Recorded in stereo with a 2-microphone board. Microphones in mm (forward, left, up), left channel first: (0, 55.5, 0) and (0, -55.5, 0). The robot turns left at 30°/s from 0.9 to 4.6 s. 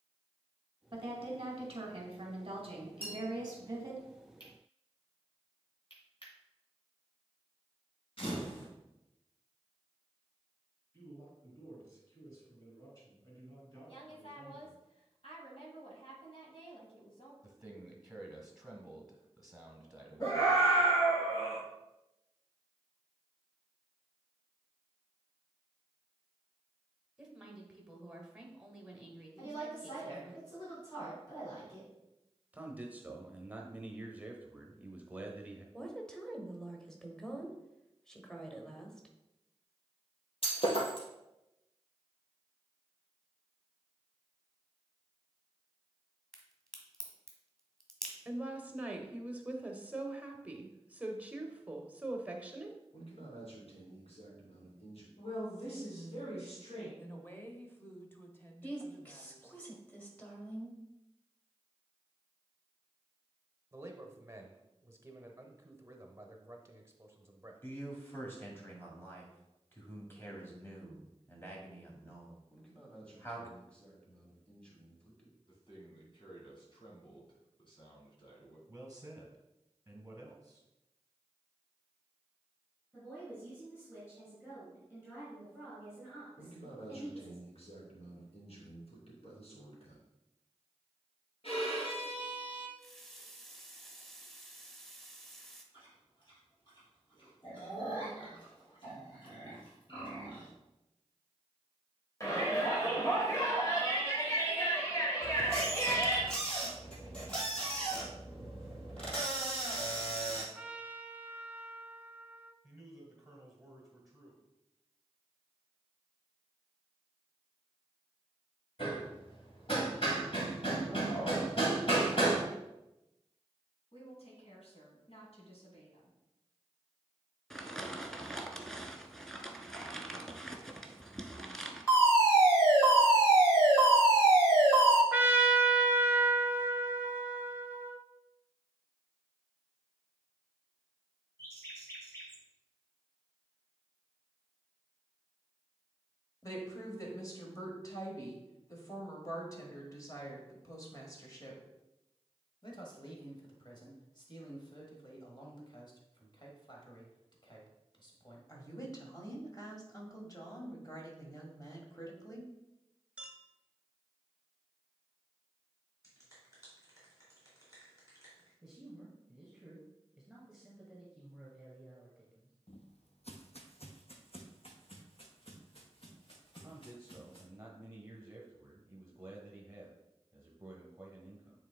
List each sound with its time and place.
0.9 s a woman speaking: 60° right, 2 m; by 4.0 s 150° right, 2 m
3.0 s a bell: 60° left (ahead or behind), 1.8 m
4.4 s cutlery clinking: 45° left (ahead or behind), 1.6 m; by 6.3 s 50° left (ahead or behind), 1.6 m
8.2 s a camera shutter: 55° left (ahead or behind), 2.5 m
10.9 s a man speaking: 30° left (ahead or behind), 3.5 m
13.9 s a woman speaking: 55° left (ahead or behind), 1.7 m
17.4 s a man speaking: 5° right (ahead or behind), 1.2 m
20.2 s a scream: 35° left (ahead or behind), 1.9 m
27.2 s a woman speaking: 5° right (ahead or behind), 1.3 m
29.4 s a woman speaking: 35° left (ahead or behind), 3 m
32.5 s a man speaking: 15° right (ahead or behind), 1.0 m
35.7 s a woman speaking: 5° left (ahead or behind), 1.0 m
40.4 s breaking glass: 55° left (ahead or behind), 2 m
46.3 s a crack: 5° left (ahead or behind), 1.4 m
48.2 s a woman speaking: 15° right (ahead or behind), 0.9 m
52.9 s a man speaking: 65° left (ahead or behind), 3 m
55.2 s a woman speaking: 70° left (ahead or behind), 3 m
57.0 s a woman speaking: 20° left (ahead or behind), 1.0 m
58.6 s a woman speaking: 15° left (ahead or behind), 1.6 m
63.7 s a man speaking: 25° right (ahead or behind), 0.9 m
67.6 s a man speaking: 20° left (ahead or behind), 1.7 m
72.5 s a man speaking: 10° left (ahead or behind), 2.5 m
75.5 s a man speaking: 45° left (ahead or behind), 2.5 m
78.7 s a man speaking: 10° right (ahead or behind), 1.1 m
82.9 s a woman speaking: 25° left (ahead or behind), 3.5 m
86.4 s a man speaking: 65° left (ahead or behind), 3 m
91.4 s a violin: 60° left (ahead or behind), 1.7 m
92.8 s a running tap: 5° left (ahead or behind), 0.9 m
95.7 s chewing: 45° left (ahead or behind), 3 m
102.2 s a shout: 30° left (ahead or behind), 1.1 m
105.2 s a squeak: 10° left (ahead or behind), 2 m
110.5 s a trumpet: 15° right (ahead or behind), 0.5 m
112.6 s a man speaking: centre (ahead or behind), 1.5 m
118.8 s hammering: 55° left (ahead or behind), 1.8 m
123.9 s a woman speaking: 65° left (ahead or behind), 2.5 m
127.5 s crumpling: 5° left (ahead or behind), 0.7 m
131.9 s a fire alarm: 25° left (ahead or behind), 2 m
135.1 s a trumpet: 15° right (ahead or behind), 0.6 m
141.4 s a bird: 20° left (ahead or behind), 2 m
146.4 s a woman speaking: 30° left (ahead or behind), 1.6 m
152.6 s a man speaking: 45° left (ahead or behind), 1.3 m
158.5 s a woman speaking: 35° left (ahead or behind), 1.6 m
163.2 s a clink: 10° right (ahead or behind), 0.7 m
166.0 s a finger snap: 35° left (ahead or behind), 3 m
168.6 s a man speaking: 5° right (ahead or behind), 1.9 m
172.7 s footsteps: 65° left (ahead or behind), 0.6 m; by 177.5 s 50° left (ahead or behind), 3 m
176.6 s a man speaking: 25° right (ahead or behind), 1.2 m